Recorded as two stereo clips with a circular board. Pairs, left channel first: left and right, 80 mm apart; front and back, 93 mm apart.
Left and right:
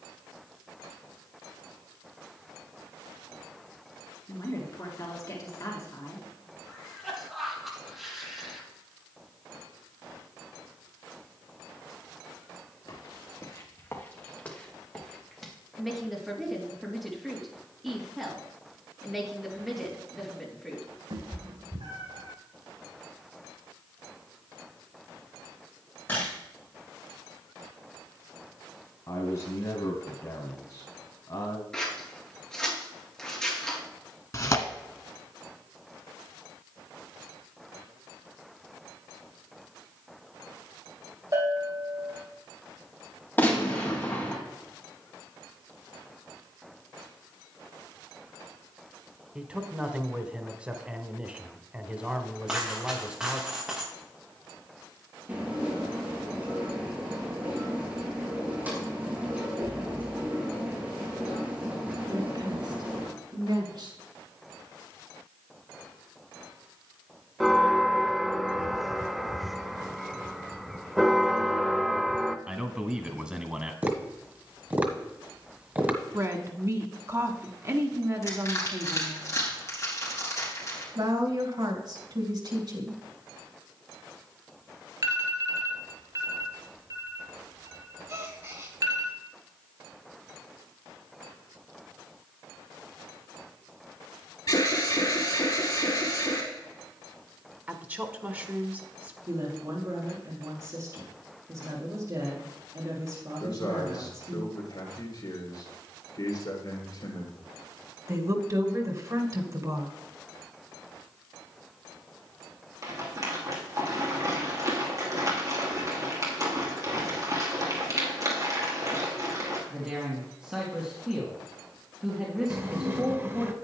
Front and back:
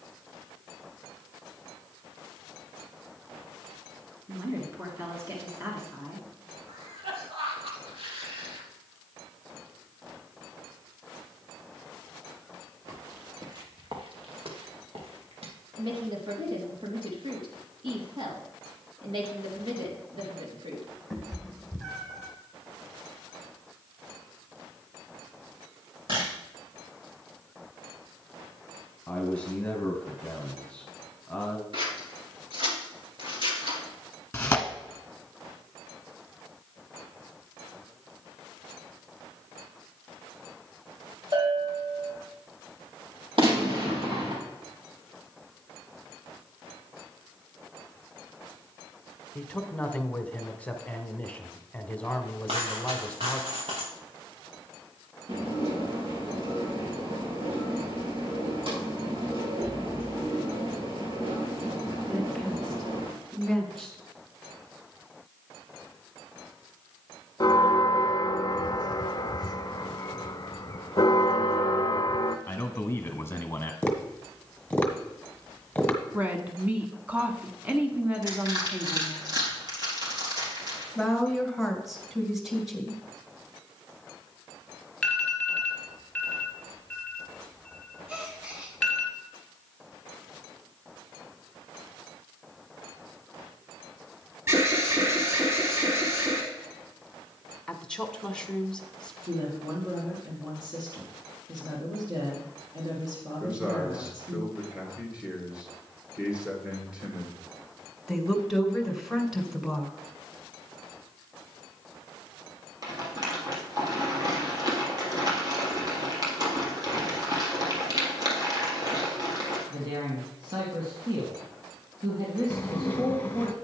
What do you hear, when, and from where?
4.3 s a woman speaking: 125° left, 2.5 m
6.7 s a cough: straight behind, 5 m
12.9 s footsteps: 125° left, 3 m; by 15.5 s straight behind, 3.5 m
15.8 s a woman speaking: straight behind, 3.5 m
21.1 s a cat meowing: 90° right, 2.0 m
26.1 s a camera shutter: 155° left, 5.5 m
29.1 s a man speaking: 70° left, 1.6 m
31.7 s scissors: 170° left, 3.5 m
34.3 s tearing paper: 65° left, 1.7 m
41.3 s a bell: 135° right, 4 m
43.4 s a gunshot: 155° left, 4 m
49.4 s a man speaking: 40° right, 1.0 m
52.5 s a dropped coin: 170° right, 4.5 m
55.3 s dishes clattering: 160° right, 5 m
62.1 s a woman speaking: 90° right, 4.5 m
67.4 s a bell: straight ahead, 0.6 m
72.5 s a man speaking: 20° right, 1.2 m
73.8 s tapping: 55° right, 1.6 m
76.1 s a woman speaking: 115° right, 1.3 m
78.2 s crushing: 140° left, 4 m
81.0 s a woman speaking: 90° right, 2.5 m
85.0 s an alarm: 75° right, 2.5 m
88.1 s a gasp: 110° right, 2 m
94.5 s an alarm: 125° left, 4 m
97.7 s a woman speaking: 65° right, 1.0 m
99.3 s a woman speaking: 135° right, 3 m
103.4 s a man speaking: 105° left, 3 m
108.1 s a woman speaking: 95° right, 2 m
112.8 s a rattle: 135° right, 3 m
119.7 s a man speaking: 165° right, 2 m
122.5 s dishes clattering: 50° right, 0.9 m